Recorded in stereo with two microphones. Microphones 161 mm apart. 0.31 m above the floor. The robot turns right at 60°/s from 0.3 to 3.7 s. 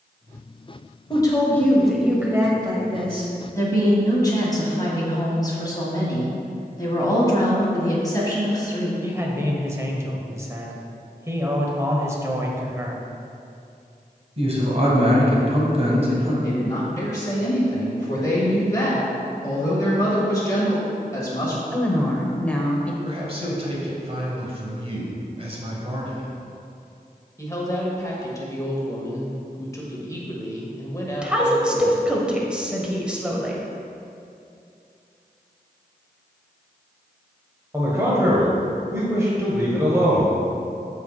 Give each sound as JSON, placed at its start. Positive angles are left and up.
{"t": 1.1, "sound": "a woman speaking", "azimuth_deg": 130, "distance_m": 1.6}
{"t": 3.5, "sound": "a woman speaking", "side_deg": 15, "distance_m": 1.9}
{"t": 9.0, "sound": "a man speaking", "side_deg": -20, "distance_m": 1.1}
{"t": 14.4, "sound": "a man speaking", "side_deg": -40, "distance_m": 2.0}
{"t": 16.4, "sound": "a woman speaking", "side_deg": 20, "distance_m": 1.6}
{"t": 21.7, "sound": "a woman speaking", "side_deg": 10, "distance_m": 1.1}
{"t": 23.0, "sound": "a man speaking", "side_deg": -40, "distance_m": 1.7}
{"t": 27.4, "sound": "a woman speaking", "side_deg": 20, "distance_m": 1.3}
{"t": 31.2, "sound": "a woman speaking", "side_deg": -5, "distance_m": 1.2}
{"t": 37.7, "sound": "a man speaking", "side_deg": -15, "distance_m": 1.4}